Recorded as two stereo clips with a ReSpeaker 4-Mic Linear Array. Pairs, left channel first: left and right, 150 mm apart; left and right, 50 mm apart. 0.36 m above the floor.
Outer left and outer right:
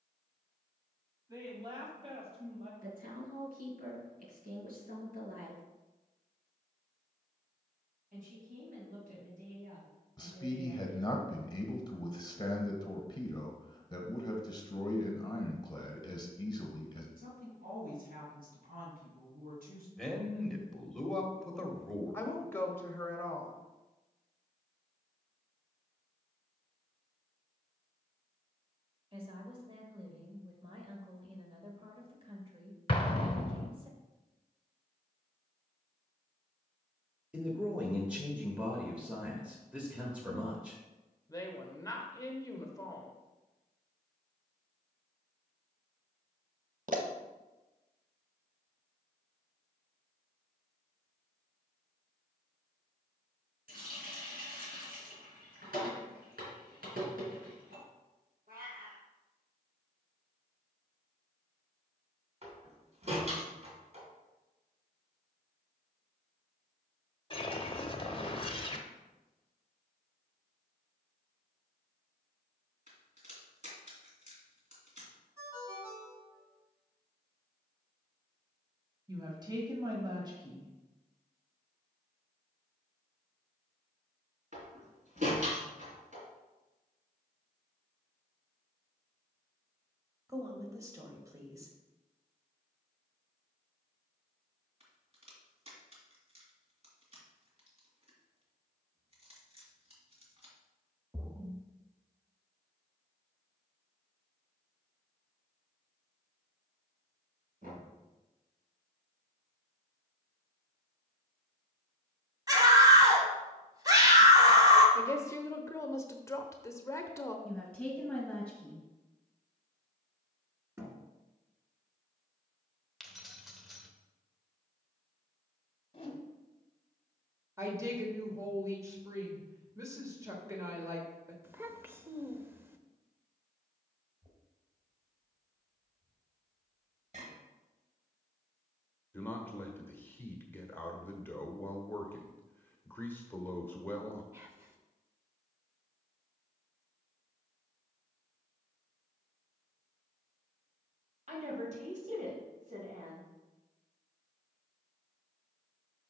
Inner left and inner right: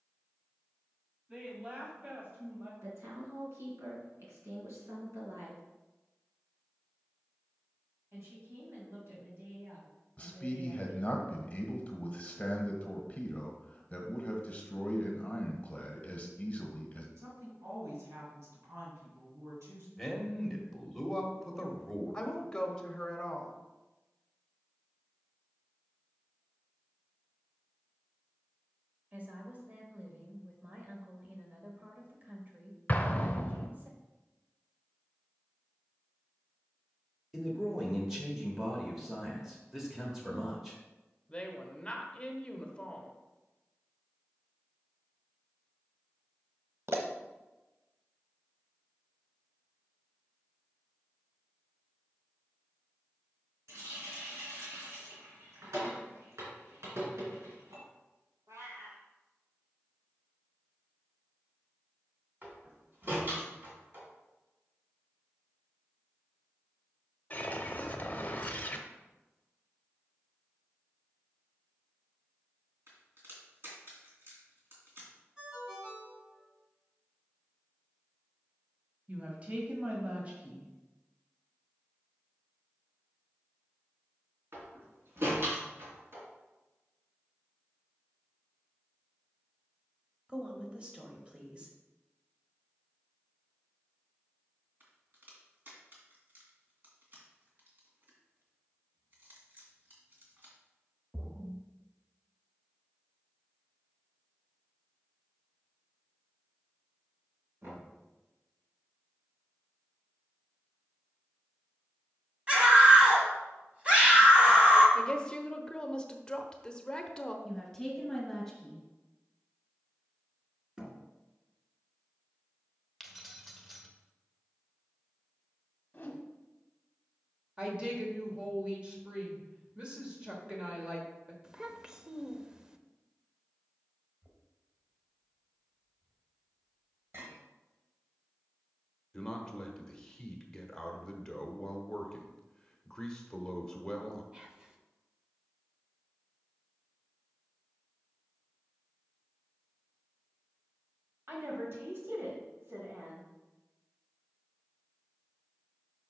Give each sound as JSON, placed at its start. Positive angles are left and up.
{"t": 1.3, "sound": "a woman speaking", "side_deg": -20, "distance_m": 2.0}
{"t": 2.8, "sound": "a woman speaking", "side_deg": -70, "distance_m": 3.0}
{"t": 8.1, "sound": "a woman speaking", "side_deg": -60, "distance_m": 3.0}
{"t": 10.2, "sound": "a man speaking", "side_deg": 30, "distance_m": 1.4}
{"t": 17.2, "sound": "a woman speaking", "side_deg": -70, "distance_m": 3.5}
{"t": 20.0, "sound": "a man speaking", "side_deg": 0, "distance_m": 1.5}
{"t": 22.1, "sound": "a woman speaking", "side_deg": 15, "distance_m": 1.2}
{"t": 29.1, "sound": "a woman speaking", "side_deg": -35, "distance_m": 1.7}
{"t": 32.9, "sound": "an explosion", "side_deg": 35, "distance_m": 0.9}
{"t": 37.3, "sound": "a man speaking", "side_deg": -10, "distance_m": 1.3}
{"t": 41.3, "sound": "a woman speaking", "side_deg": 20, "distance_m": 1.1}
{"t": 46.9, "sound": "a pop", "side_deg": -65, "distance_m": 1.0}
{"t": 53.7, "sound": "a running tap", "side_deg": -75, "distance_m": 3.0}
{"t": 58.5, "sound": "a cat meowing", "side_deg": -80, "distance_m": 2.5}
{"t": 62.4, "sound": "a door slam", "side_deg": -45, "distance_m": 3.0}
{"t": 67.3, "sound": "a whoosh", "side_deg": 35, "distance_m": 0.8}
{"t": 72.9, "sound": "a crack", "side_deg": -55, "distance_m": 3.0}
{"t": 75.4, "sound": "a ringtone", "side_deg": -20, "distance_m": 2.0}
{"t": 79.1, "sound": "a woman speaking", "side_deg": -30, "distance_m": 1.7}
{"t": 84.5, "sound": "a door slam", "side_deg": -55, "distance_m": 3.0}
{"t": 90.3, "sound": "a woman speaking", "side_deg": -20, "distance_m": 1.7}
{"t": 94.8, "sound": "a crack", "side_deg": -45, "distance_m": 2.0}
{"t": 101.1, "sound": "a splash", "side_deg": -15, "distance_m": 0.5}
{"t": 107.6, "sound": "knocking", "side_deg": -65, "distance_m": 3.5}
{"t": 112.5, "sound": "a scream", "side_deg": -25, "distance_m": 1.9}
{"t": 115.0, "sound": "a woman speaking", "side_deg": 20, "distance_m": 0.8}
{"t": 117.5, "sound": "a woman speaking", "side_deg": 10, "distance_m": 2.0}
{"t": 120.8, "sound": "a thud", "side_deg": -20, "distance_m": 1.9}
{"t": 123.0, "sound": "keys jangling", "side_deg": 0, "distance_m": 0.9}
{"t": 125.9, "sound": "a whoosh", "side_deg": 40, "distance_m": 0.9}
{"t": 127.6, "sound": "a woman speaking", "side_deg": -20, "distance_m": 1.5}
{"t": 131.4, "sound": "a child speaking", "side_deg": -15, "distance_m": 0.7}
{"t": 134.2, "sound": "knocking", "side_deg": -50, "distance_m": 1.7}
{"t": 139.1, "sound": "a man speaking", "side_deg": 15, "distance_m": 1.1}
{"t": 144.3, "sound": "whispering", "side_deg": -15, "distance_m": 0.9}
{"t": 151.3, "sound": "a woman speaking", "side_deg": -50, "distance_m": 2.5}